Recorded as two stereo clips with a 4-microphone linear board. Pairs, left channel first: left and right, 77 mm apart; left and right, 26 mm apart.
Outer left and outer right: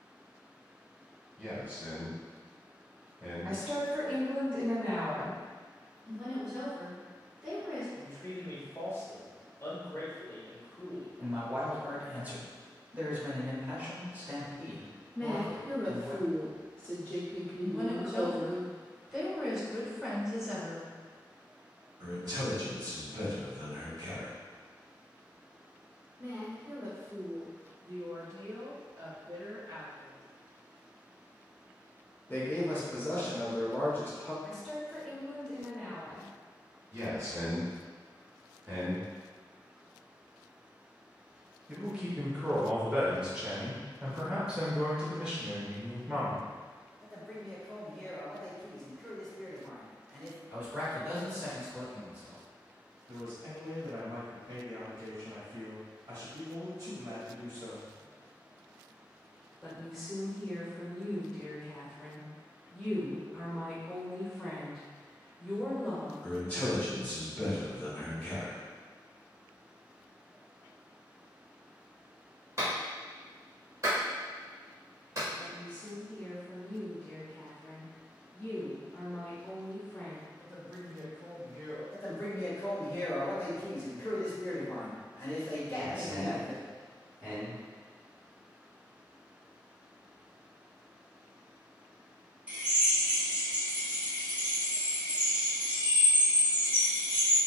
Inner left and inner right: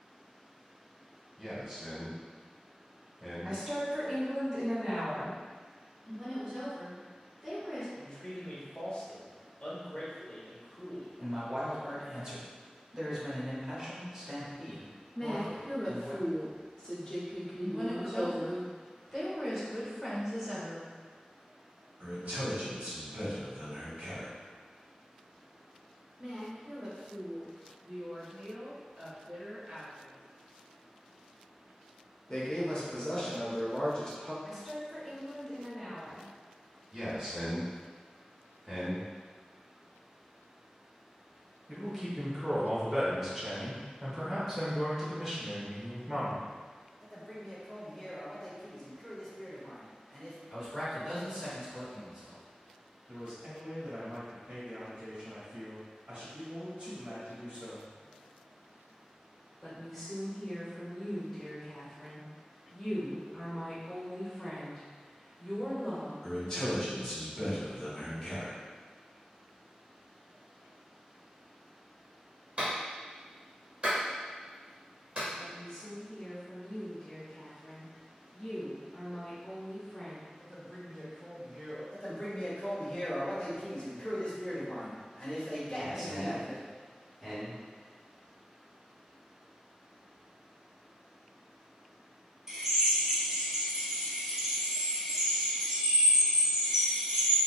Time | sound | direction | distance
1.4 | a man speaking | 20° right (ahead or behind) | 1.4 m
3.4 | a woman speaking | 20° right (ahead or behind) | 1.9 m
6.0 | a woman speaking | 10° right (ahead or behind) | 1.2 m
8.0 | a man speaking | 35° left (ahead or behind) | 1.2 m
11.2 | a man speaking | 20° right (ahead or behind) | 1.0 m
15.2 | a woman speaking | 15° left (ahead or behind) | 0.8 m
17.6 | a woman speaking | 5° right (ahead or behind) | 1.2 m
22.0 | a man speaking | 65° right (ahead or behind) | 1.8 m
26.2 | a woman speaking | 35° right (ahead or behind) | 0.9 m
27.8 | a woman speaking | 50° right (ahead or behind) | 1.1 m
32.3 | a man speaking | 25° left (ahead or behind) | 0.8 m
34.4 | a woman speaking | centre (ahead or behind) | 1.3 m
36.9 | a man speaking | 35° right (ahead or behind) | 1.4 m
41.7 | a man speaking | 10° right (ahead or behind) | 1.0 m
47.0 | a man speaking | 5° left (ahead or behind) | 1.0 m
50.5 | a man speaking | 25° right (ahead or behind) | 1.6 m
53.1 | a man speaking | 55° right (ahead or behind) | 1.6 m
59.6 | a woman speaking | centre (ahead or behind) | 1.4 m
66.2 | a man speaking | 20° left (ahead or behind) | 0.8 m
72.6 | a clap | 45° right (ahead or behind) | 1.5 m
75.4 | a woman speaking | 20° left (ahead or behind) | 0.8 m
80.4 | a man speaking | 20° right (ahead or behind) | 1.4 m
81.9 | a man speaking | 30° left (ahead or behind) | 1.2 m
85.7 | a man speaking | 20° right (ahead or behind) | 1.5 m
92.5 | a drill | 15° right (ahead or behind) | 0.8 m